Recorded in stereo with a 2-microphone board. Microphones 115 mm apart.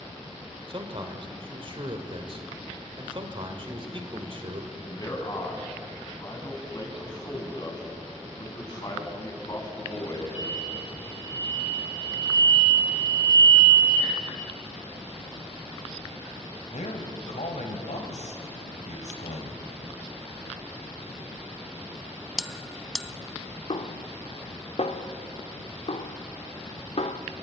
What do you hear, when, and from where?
0.7 s a man speaking: 45° right (ahead or behind), 2.5 m
4.8 s a man speaking: 35° left (ahead or behind), 5 m
10.3 s an explosion: 15° right (ahead or behind), 5.5 m
16.7 s a man speaking: 75° left (ahead or behind), 3 m
22.4 s a bell: 5° left (ahead or behind), 0.7 m
23.7 s a snare drum: 60° left (ahead or behind), 1.1 m